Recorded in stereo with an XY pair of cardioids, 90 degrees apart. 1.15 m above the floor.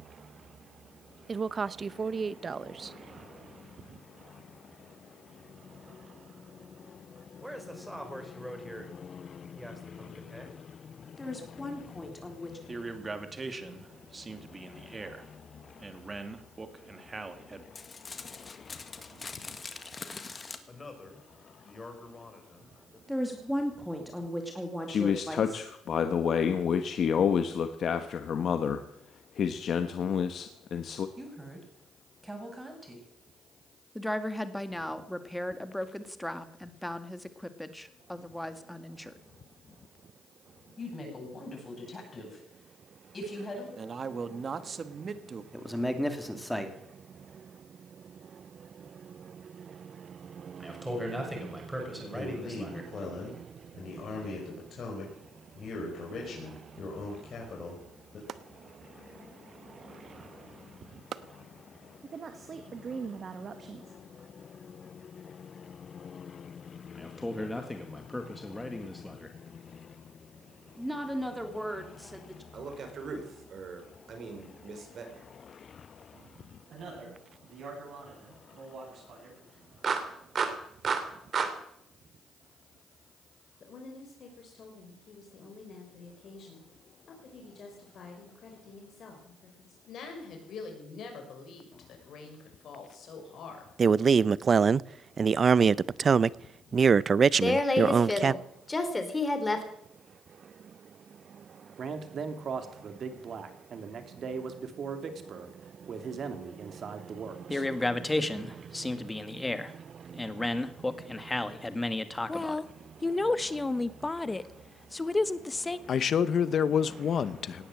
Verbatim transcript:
It will cost you forty-eight dollars. Where is the sawhorse you rode here? He asked the monkey, okay? There is one point on which theory of gravitation seemed to be in the air, and Wren, Book, and Halley had another, the Arger wanted him. There is one point on which I want your advice. She was touched by the way in which he always looked after her mother, his gentleness and sl- You heard. Cavalcanti. The driver had by now repaired a broken strap and found his equipage otherwise uninjured. You'd make a wonderful detective if you had a... And I will not submit to... It was a magnificent sight. I have told her nothing of my purpose in writing this letter. McClellan and the Army of the Potomac, here at Richmond, your own capital, but... I could not sleep for dreaming about eruptions. I have told her nothing of my purpose in writing this letter. Not another word, said the... I'll look after Ruth, or, I mean, Miss Beck. Another, the Arger wanted him, full water spider. But when the newspapers told him he was the only man for the occasion, how could he be justified in crediting himself? Nan had really never believed that rain could fall so hard. They would leave McClellan and the Army of the Potomac nearer to Richmond, your own cap... just as he had left... Grant then crossed the Big Black, and the next day was before Vicksburg, with his enemy inside the works. Theory of gravitation seemed to be in the air, and Wren, Book, and Halley had many a talk well, about it. You know she only bought it, so it isn't the same... I showed her there was one to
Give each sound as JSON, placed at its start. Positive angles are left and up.
{"t": 1.3, "sound": "a woman speaking", "azimuth_deg": -40, "distance_m": 0.8}
{"t": 7.4, "sound": "a man speaking", "azimuth_deg": 0, "distance_m": 4.5}
{"t": 11.2, "sound": "a woman speaking", "azimuth_deg": 25, "distance_m": 4.0}
{"t": 12.7, "sound": "a man speaking", "azimuth_deg": -25, "distance_m": 2.5}
{"t": 17.8, "sound": "crumpling", "azimuth_deg": 35, "distance_m": 1.9}
{"t": 20.7, "sound": "a man speaking", "azimuth_deg": 30, "distance_m": 5.0}
{"t": 23.1, "sound": "a woman speaking", "azimuth_deg": 0, "distance_m": 2.5}
{"t": 24.9, "sound": "a man speaking", "azimuth_deg": 60, "distance_m": 1.1}
{"t": 31.2, "sound": "a woman speaking", "azimuth_deg": -10, "distance_m": 6.5}
{"t": 34.0, "sound": "a woman speaking", "azimuth_deg": 5, "distance_m": 1.9}
{"t": 40.8, "sound": "a woman speaking", "azimuth_deg": 35, "distance_m": 10.0}
{"t": 43.8, "sound": "a man speaking", "azimuth_deg": -45, "distance_m": 1.6}
{"t": 45.5, "sound": "a man speaking", "azimuth_deg": 5, "distance_m": 3.0}
{"t": 50.6, "sound": "a man speaking", "azimuth_deg": -5, "distance_m": 6.0}
{"t": 52.1, "sound": "a man speaking", "azimuth_deg": 55, "distance_m": 5.5}
{"t": 58.3, "sound": "chopping", "azimuth_deg": -65, "distance_m": 1.0}
{"t": 62.0, "sound": "a woman speaking", "azimuth_deg": -45, "distance_m": 1.8}
{"t": 67.0, "sound": "a man speaking", "azimuth_deg": 15, "distance_m": 1.9}
{"t": 70.8, "sound": "a woman speaking", "azimuth_deg": -5, "distance_m": 3.5}
{"t": 72.5, "sound": "a man speaking", "azimuth_deg": -55, "distance_m": 5.0}
{"t": 76.7, "sound": "a man speaking", "azimuth_deg": -60, "distance_m": 10.0}
{"t": 79.8, "sound": "a clap", "azimuth_deg": -50, "distance_m": 3.0}
{"t": 83.6, "sound": "a woman speaking", "azimuth_deg": 55, "distance_m": 4.0}
{"t": 89.9, "sound": "a woman speaking", "azimuth_deg": 70, "distance_m": 6.0}
{"t": 93.8, "sound": "a man speaking", "azimuth_deg": -40, "distance_m": 0.5}
{"t": 97.3, "sound": "a woman speaking", "azimuth_deg": 25, "distance_m": 3.5}
{"t": 101.8, "sound": "a man speaking", "azimuth_deg": -55, "distance_m": 2.5}
{"t": 107.5, "sound": "a man speaking", "azimuth_deg": 15, "distance_m": 1.8}
{"t": 112.3, "sound": "a woman speaking", "azimuth_deg": 20, "distance_m": 1.2}
{"t": 115.9, "sound": "a man speaking", "azimuth_deg": 60, "distance_m": 1.0}